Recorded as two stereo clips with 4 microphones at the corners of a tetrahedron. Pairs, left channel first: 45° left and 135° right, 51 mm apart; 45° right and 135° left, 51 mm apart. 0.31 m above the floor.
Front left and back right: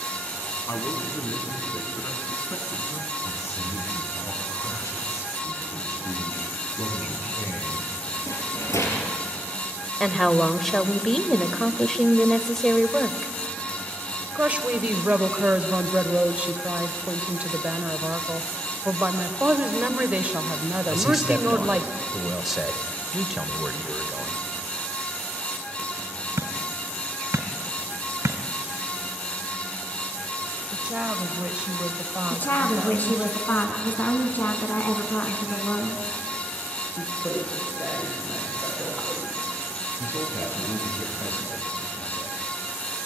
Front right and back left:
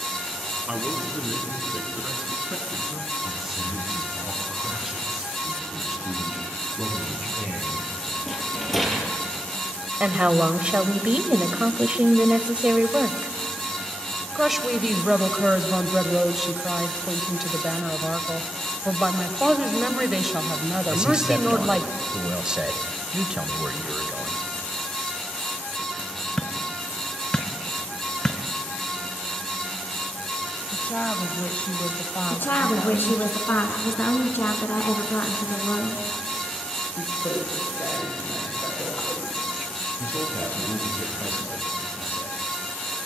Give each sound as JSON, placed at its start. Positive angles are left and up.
{"t": 0.7, "sound": "a man speaking", "azimuth_deg": 60, "distance_m": 4.0}
{"t": 3.2, "sound": "a man speaking", "azimuth_deg": 50, "distance_m": 9.5}
{"t": 8.2, "sound": "a rattle", "azimuth_deg": 40, "distance_m": 4.5}
{"t": 10.0, "sound": "a woman speaking", "azimuth_deg": 120, "distance_m": 0.9}
{"t": 14.3, "sound": "a woman speaking", "azimuth_deg": -145, "distance_m": 1.1}
{"t": 20.9, "sound": "a man speaking", "azimuth_deg": 155, "distance_m": 1.3}
{"t": 26.4, "sound": "hammering", "azimuth_deg": -120, "distance_m": 1.8}
{"t": 30.7, "sound": "a woman speaking", "azimuth_deg": -80, "distance_m": 1.5}
{"t": 32.3, "sound": "a woman speaking", "azimuth_deg": -5, "distance_m": 3.0}
{"t": 37.0, "sound": "a man speaking", "azimuth_deg": -25, "distance_m": 10.0}
{"t": 40.0, "sound": "a man speaking", "azimuth_deg": 0, "distance_m": 6.0}